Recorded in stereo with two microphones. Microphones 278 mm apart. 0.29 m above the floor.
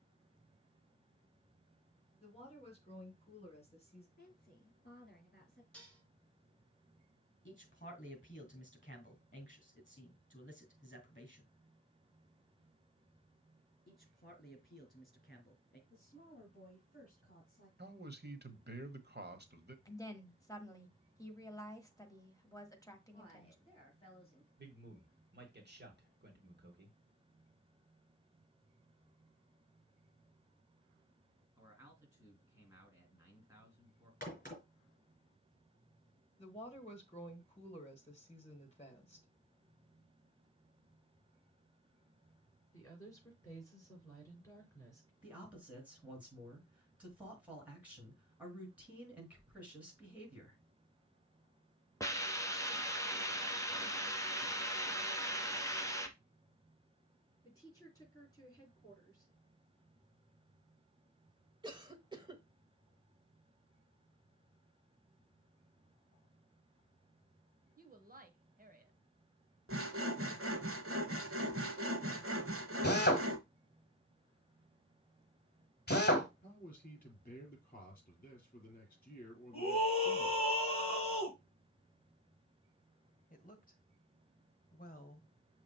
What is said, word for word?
The water was growing cooler as the season... Fancy bothering about such... Each partly appealed to Mister Campbell, anxious, it seemed, to elicit his approbation. Each partly appealed to Mister Campbell. The smaller boy first caught sight. How was he to bear the cost of the... And then, suddenly, he realized that he was attracting Why, attention. There are fellows in... Big Moon might get shot, Gwent Mukoki. Our altitude came out at nine thousand four hundred. The water was growing cooler as the season advanced. The others were phases of light and darkness. The opposites, once more, to thoughtful action are routine and capricious behavior. The teacher took her to headquarters. You will like Harriet. How was he to bear the cost of this for the next year or the next summer? It looked, well,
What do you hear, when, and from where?
2.2 s a woman speaking: 20° left (ahead or behind), 3.5 m
4.2 s a woman speaking: 35° left (ahead or behind), 4 m
5.7 s dishes clattering: 5° left (ahead or behind), 2 m
7.5 s a man speaking: 30° left (ahead or behind), 3 m
13.9 s a man speaking: 35° left (ahead or behind), 3.5 m
15.9 s a woman speaking: 30° left (ahead or behind), 2.5 m
17.8 s a man speaking: 35° right (ahead or behind), 1.2 m
19.9 s a woman speaking: 10° left (ahead or behind), 1.5 m
23.1 s a woman speaking: 20° left (ahead or behind), 3.5 m
24.6 s a man speaking: 40° right (ahead or behind), 1.8 m
31.6 s a man speaking: 10° right (ahead or behind), 3.5 m
34.2 s a crack: 30° left (ahead or behind), 4 m
36.4 s a woman speaking: 20° left (ahead or behind), 1.4 m
42.7 s a woman speaking: 10° left (ahead or behind), 5 m
45.2 s a man speaking: 5° right (ahead or behind), 3.5 m
52.0 s a hiss: 10° left (ahead or behind), 1.1 m
57.4 s a woman speaking: 10° left (ahead or behind), 5 m
61.6 s a cough: 15° right (ahead or behind), 1.4 m
67.8 s a woman speaking: 30° right (ahead or behind), 1.3 m
69.7 s sawing: 50° right (ahead or behind), 1.1 m
72.8 s a drill: 35° left (ahead or behind), 1.7 m
76.4 s a man speaking: 30° left (ahead or behind), 5 m
79.5 s a scream: 20° left (ahead or behind), 3.5 m
83.3 s a woman speaking: 30° left (ahead or behind), 1.6 m